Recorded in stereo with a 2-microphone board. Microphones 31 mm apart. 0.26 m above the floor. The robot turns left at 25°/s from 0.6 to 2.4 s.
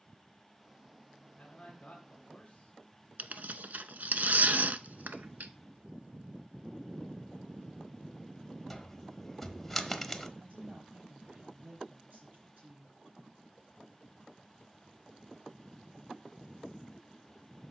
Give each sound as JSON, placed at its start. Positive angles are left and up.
{"t": 1.4, "sound": "a man speaking", "side_deg": 40, "distance_m": 3.0}
{"t": 3.2, "sound": "tearing paper", "side_deg": -60, "distance_m": 0.7}
{"t": 8.7, "sound": "a cupboard door", "side_deg": 5, "distance_m": 1.1}
{"t": 10.4, "sound": "a woman speaking", "side_deg": -75, "distance_m": 7.0}